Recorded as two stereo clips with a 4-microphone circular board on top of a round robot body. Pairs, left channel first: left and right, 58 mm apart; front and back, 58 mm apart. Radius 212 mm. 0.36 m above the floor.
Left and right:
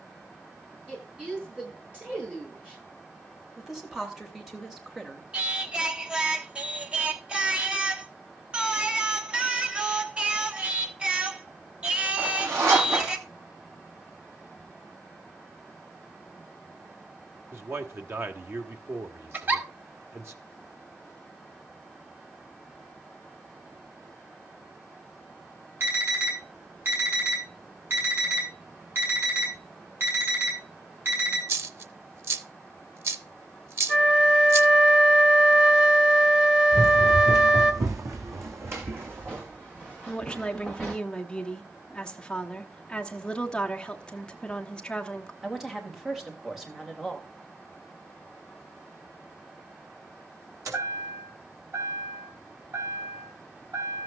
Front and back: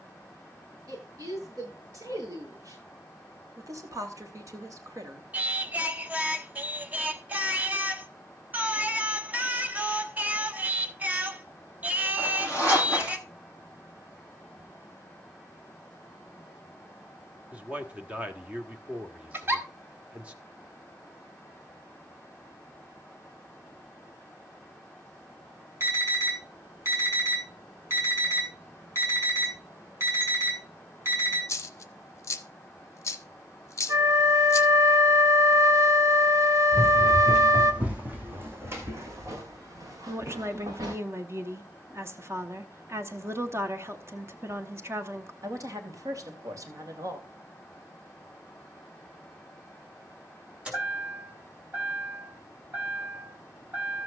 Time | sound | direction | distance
0.9 | a woman speaking | 155° right | 8.5 m
3.6 | a woman speaking | 170° right | 3.5 m
5.3 | singing | 145° right | 1.6 m
12.2 | a zipper | 125° right | 8.5 m
17.5 | a man speaking | 120° right | 2.5 m
19.3 | a giggle | 140° right | 2 m
25.8 | an alarm | 135° right | 9 m
31.5 | a dropped coin | 45° right | 0.7 m
33.9 | a flute | 165° right | 2 m
36.7 | running footsteps | 90° right | 2.5 m
40.1 | a woman speaking | 160° left | 1.9 m
45.4 | a woman speaking | 170° right | 3 m
50.6 | a chime | 110° right | 4 m